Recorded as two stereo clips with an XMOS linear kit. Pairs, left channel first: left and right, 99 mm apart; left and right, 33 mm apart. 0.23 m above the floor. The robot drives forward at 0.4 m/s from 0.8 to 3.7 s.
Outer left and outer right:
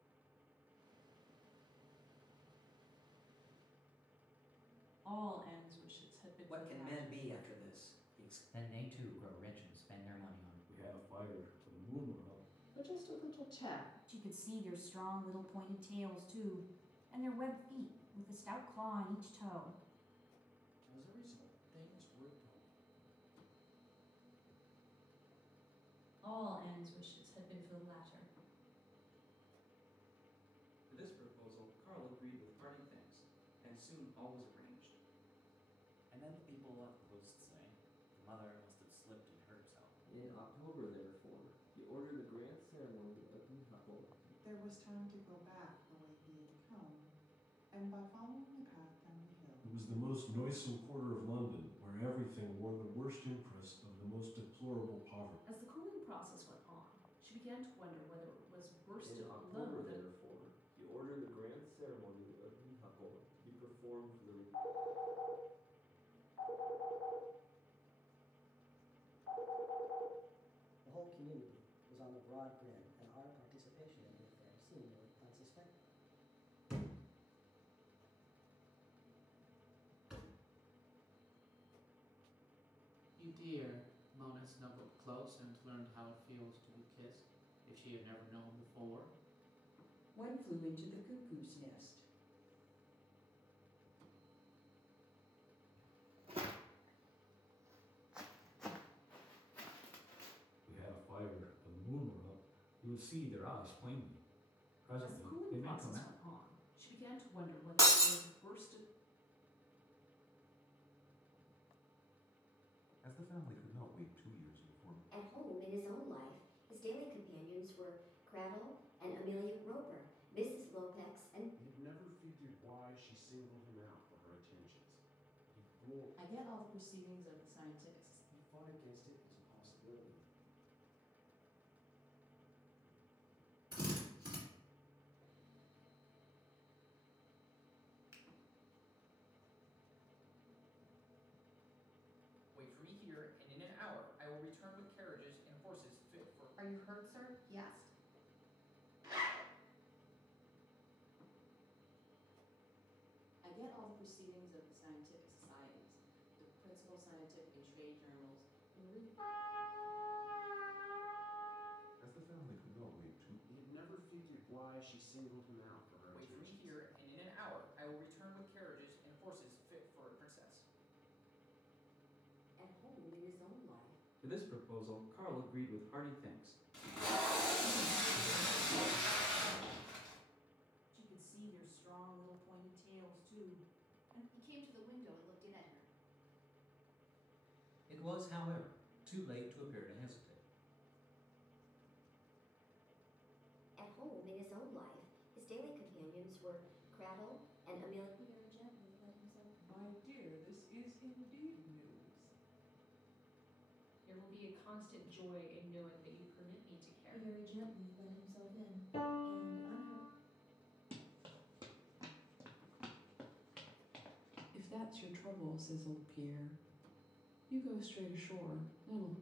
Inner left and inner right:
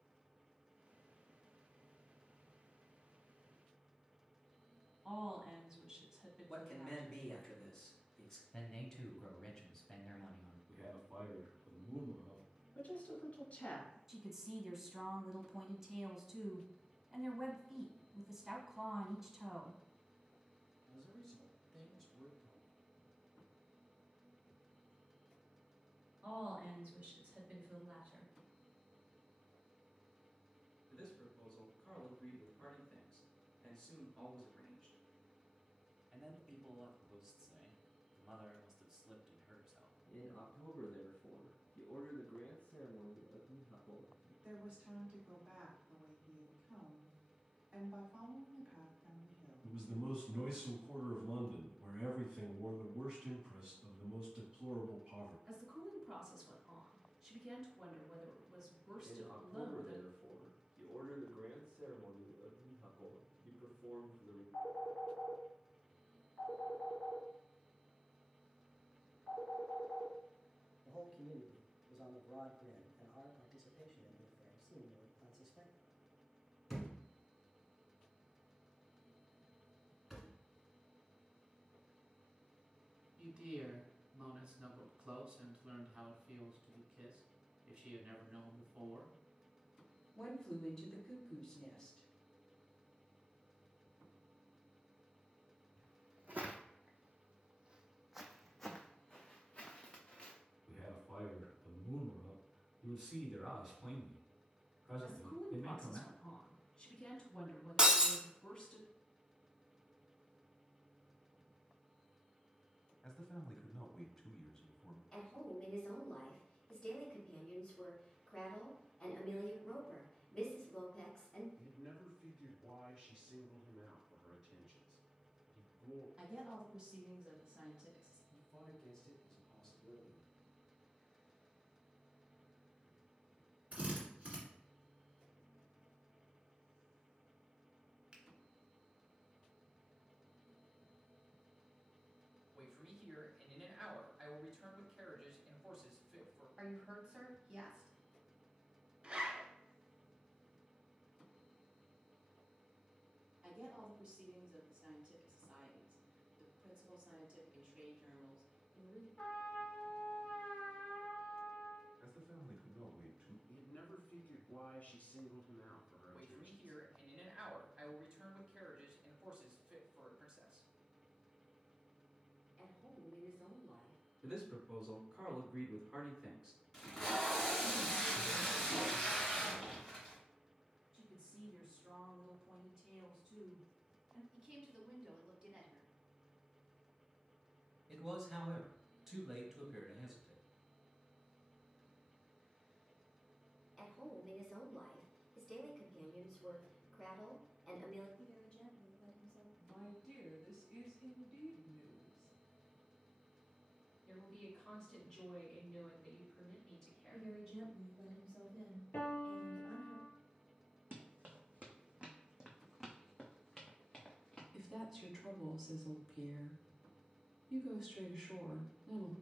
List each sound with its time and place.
5.0 s a woman speaking: 25° right (ahead or behind), 1.5 m
6.5 s a man speaking: 10° left (ahead or behind), 1.8 m
8.5 s a man speaking: 15° left (ahead or behind), 1.0 m
10.7 s a man speaking: 25° right (ahead or behind), 1.3 m
12.8 s a woman speaking: 45° left (ahead or behind), 1.5 m
14.1 s a woman speaking: 15° right (ahead or behind), 1.2 m
20.9 s a man speaking: centre (ahead or behind), 1.6 m
26.2 s a woman speaking: 45° right (ahead or behind), 2.5 m
30.9 s a man speaking: 10° left (ahead or behind), 2.5 m
36.1 s a man speaking: 20° right (ahead or behind), 1.0 m
40.1 s a man speaking: 45° left (ahead or behind), 1.5 m
44.4 s a woman speaking: 40° right (ahead or behind), 2 m
49.6 s a man speaking: 25° right (ahead or behind), 1.8 m
55.5 s a woman speaking: 20° right (ahead or behind), 1.4 m
59.0 s a man speaking: 35° right (ahead or behind), 1.2 m
64.5 s a phone ringing: 5° right (ahead or behind), 2 m
70.8 s a man speaking: 10° right (ahead or behind), 1.4 m
76.7 s a thud: 5° right (ahead or behind), 1.2 m
83.2 s a man speaking: 40° right (ahead or behind), 1.4 m
90.2 s a woman speaking: 20° left (ahead or behind), 1.3 m
95.8 s footsteps: 70° right (ahead or behind), 1.0 m; by 100.4 s 25° left (ahead or behind), 1.7 m
100.7 s a man speaking: 10° right (ahead or behind), 2.5 m
105.0 s a woman speaking: 20° left (ahead or behind), 1.3 m
107.8 s breaking glass: 30° right (ahead or behind), 1.0 m
113.0 s a man speaking: 20° left (ahead or behind), 1.0 m
115.1 s a woman speaking: 5° left (ahead or behind), 2.0 m
121.6 s a man speaking: 10° right (ahead or behind), 1.6 m
126.2 s a woman speaking: 25° right (ahead or behind), 1.2 m
128.3 s a man speaking: 15° left (ahead or behind), 1.9 m
133.7 s a drill: 45° right (ahead or behind), 2 m
138.1 s a finger snap: 30° right (ahead or behind), 0.8 m
142.5 s a man speaking: 15° right (ahead or behind), 1.2 m
146.6 s a woman speaking: 35° right (ahead or behind), 1.4 m
149.0 s a zipper: 45° right (ahead or behind), 1.3 m
153.4 s a woman speaking: 40° right (ahead or behind), 1.9 m
159.2 s a trumpet: 50° left (ahead or behind), 1.5 m
162.0 s a man speaking: 40° right (ahead or behind), 2.5 m
163.5 s a man speaking: 50° left (ahead or behind), 1.7 m
166.1 s a man speaking: 30° right (ahead or behind), 1.1 m
172.6 s a woman speaking: 40° right (ahead or behind), 2 m
174.2 s a man speaking: 15° right (ahead or behind), 2 m
176.7 s tape being pulled: 5° left (ahead or behind), 2 m
180.9 s a woman speaking: 20° right (ahead or behind), 1.9 m
184.3 s a woman speaking: 25° right (ahead or behind), 1.4 m
187.9 s a man speaking: 10° right (ahead or behind), 1.2 m
193.8 s a woman speaking: 5° right (ahead or behind), 1.7 m
198.2 s a woman speaking: 25° left (ahead or behind), 1.9 m
199.6 s a woman speaking: 5° right (ahead or behind), 1.3 m
204.1 s a woman speaking: 20° left (ahead or behind), 1.7 m
207.1 s a woman speaking: 20° right (ahead or behind), 1.8 m
208.9 s a piano: 75° left (ahead or behind), 0.9 m
210.9 s running footsteps: 70° right (ahead or behind), 1.0 m; by 214.4 s 15° left (ahead or behind), 1.7 m
214.5 s a woman speaking: 10° right (ahead or behind), 1.5 m